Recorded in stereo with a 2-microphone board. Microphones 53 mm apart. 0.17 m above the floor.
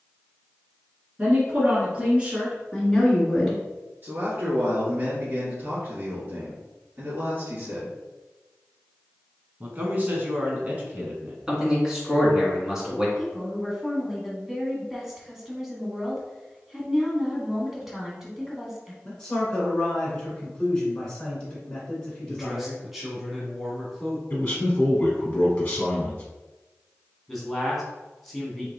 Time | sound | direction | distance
1.2 | a woman speaking | 20° right (ahead or behind) | 1.8 m
2.7 | a woman speaking | centre (ahead or behind) | 1.3 m
4.0 | a man speaking | 40° right (ahead or behind) | 1.8 m
9.6 | a man speaking | 35° right (ahead or behind) | 1.3 m
11.5 | a man speaking | 10° right (ahead or behind) | 1.9 m
13.2 | a woman speaking | 5° right (ahead or behind) | 1.3 m
19.0 | a man speaking | 15° left (ahead or behind) | 2.0 m
22.3 | a man speaking | 5° right (ahead or behind) | 1.5 m
24.3 | a man speaking | 25° left (ahead or behind) | 1.1 m
27.3 | a man speaking | 5° left (ahead or behind) | 1.6 m